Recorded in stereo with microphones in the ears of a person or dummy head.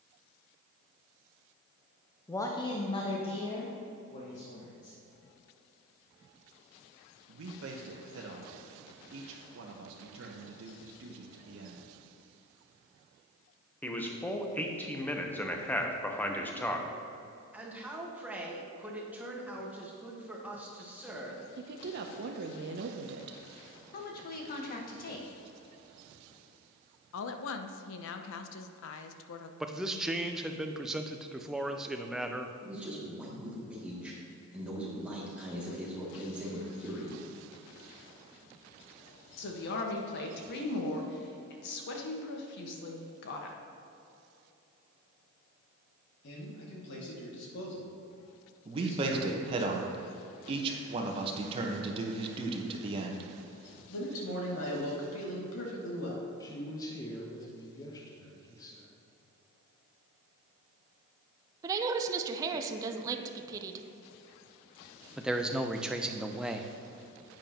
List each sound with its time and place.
2.3 s a man speaking: 10° left (ahead or behind), 0.5 m; by 4.9 s 40° left (ahead or behind), 1.9 m
7.3 s a man speaking: 70° right (ahead or behind), 1.0 m
13.8 s a man speaking: 10° left (ahead or behind), 0.8 m
17.5 s a man speaking: 10° right (ahead or behind), 1.5 m
21.6 s a woman speaking: 65° right (ahead or behind), 0.7 m
23.9 s a woman speaking: 50° left (ahead or behind), 1.3 m
27.1 s a woman speaking: 80° left, 0.8 m
29.6 s a man speaking: centre (ahead or behind), 0.6 m
32.6 s a man speaking: 5° right (ahead or behind), 2.5 m
39.4 s a woman speaking: 65° left (ahead or behind), 1.3 m
46.2 s a man speaking: 65° left (ahead or behind), 2 m
48.6 s a man speaking: 25° right (ahead or behind), 1.1 m
53.9 s a man speaking: 75° left (ahead or behind), 2.5 m
56.4 s a man speaking: 20° left (ahead or behind), 1.0 m
61.6 s a woman speaking: 15° right (ahead or behind), 0.7 m
65.2 s a man speaking: 5° right (ahead or behind), 0.6 m